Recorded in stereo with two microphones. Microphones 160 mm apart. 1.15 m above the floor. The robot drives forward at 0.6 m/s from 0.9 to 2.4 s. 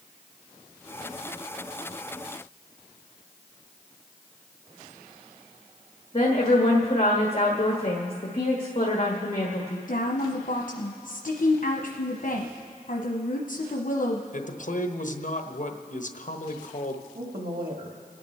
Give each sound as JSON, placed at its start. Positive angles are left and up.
{"t": 6.1, "sound": "a woman speaking", "side_deg": 40, "distance_m": 1.5}
{"t": 9.9, "sound": "a woman speaking", "side_deg": 60, "distance_m": 1.0}
{"t": 14.3, "sound": "a man speaking", "side_deg": 55, "distance_m": 1.0}
{"t": 17.1, "sound": "a man speaking", "side_deg": -75, "distance_m": 1.7}